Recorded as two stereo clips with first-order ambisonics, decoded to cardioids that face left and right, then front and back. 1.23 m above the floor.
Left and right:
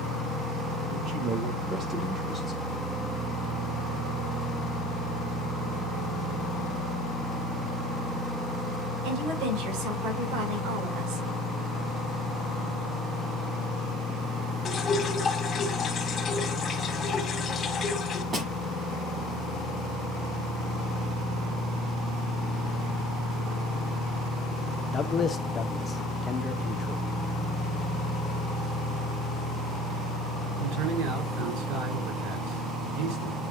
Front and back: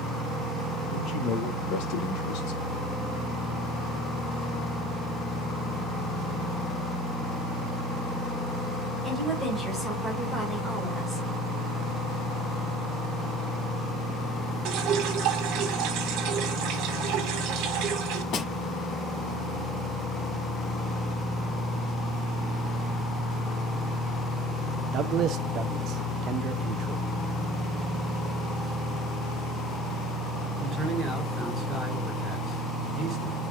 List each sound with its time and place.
0.9 s a man speaking: 45° right, 2 m; by 2.5 s 10° right, 2 m
9.0 s a woman speaking: 95° right, 5.5 m
14.7 s dripping: 155° left, 1.7 m
18.3 s a snare drum: 35° right, 1.8 m
24.9 s a man speaking: 155° left, 0.7 m
30.6 s a man speaking: 115° right, 4 m